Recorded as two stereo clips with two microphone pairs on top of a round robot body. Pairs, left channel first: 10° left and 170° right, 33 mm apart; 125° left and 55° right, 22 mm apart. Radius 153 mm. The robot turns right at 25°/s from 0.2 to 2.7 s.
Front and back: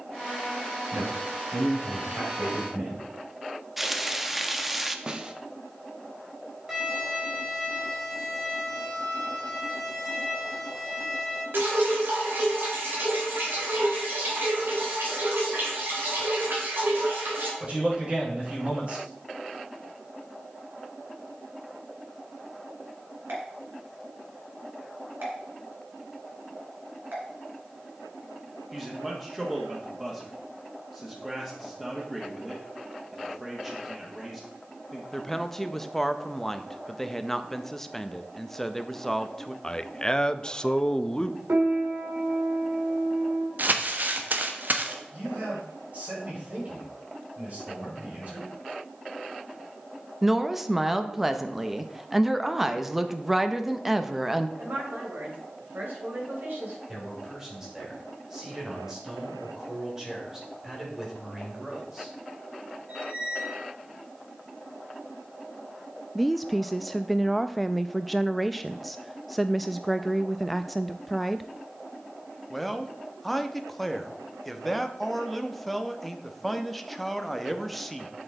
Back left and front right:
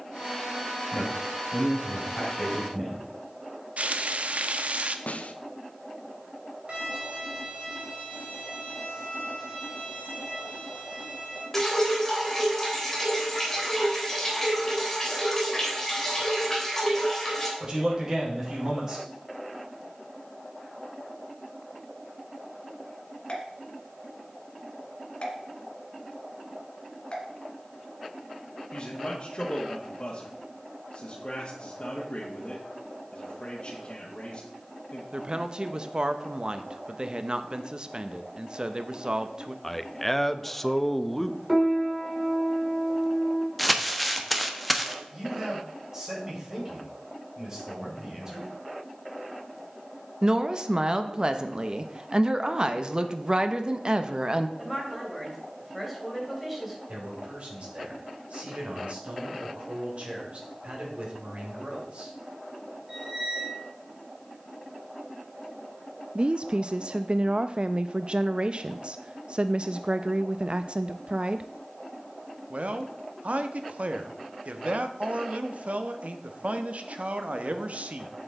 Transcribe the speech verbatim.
네. 저는 잘 되고 있네요. But you look again in a few moments. He's in much trouble about the buzzer. Says Grass does not agree with it. Is afraid she can't raise it. Their penalty was far from light, but they had not been suspended, and so they resolved to... I absolutely... You have set me thinking, Miss Thorne, he answered. Nora smiled pleasantly, and her eyes looked brighter than ever, and... Mark my word, first woman who fishes. There were persons there, seated on stone or coral chairs, padded with marine growths. These pieces have been in our family for generations, said Missus Gregory with an accent of pride. Well, I declare, if that our little fella ain't the finest child I ever seen.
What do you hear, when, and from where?
0.9 s a man speaking: straight behind, 4.5 m; by 3.0 s 135° right, 4.5 m
3.8 s frying: 85° right, 0.7 m
5.1 s a snare drum: 125° left, 0.9 m
6.7 s a violin: 95° right, 4 m
11.5 s dripping: 165° right, 3.5 m
17.6 s a man speaking: 115° right, 6 m
23.3 s a pop: 170° left, 2 m
28.7 s a man speaking: 110° left, 1.8 m
35.1 s a woman speaking: 40° right, 0.8 m
39.6 s a man speaking: 55° left, 0.8 m
41.5 s a piano: 145° right, 2 m
43.6 s crumpling: 155° right, 1.3 m
45.1 s a man speaking: 125° right, 4.5 m
50.2 s a woman speaking: 80° right, 1.1 m
54.6 s a woman speaking: 140° right, 4 m
56.9 s a man speaking: 95° right, 3.5 m
62.9 s a squeak: 120° right, 5 m
66.2 s a woman speaking: 65° right, 0.5 m
72.5 s a man speaking: 75° right, 1.1 m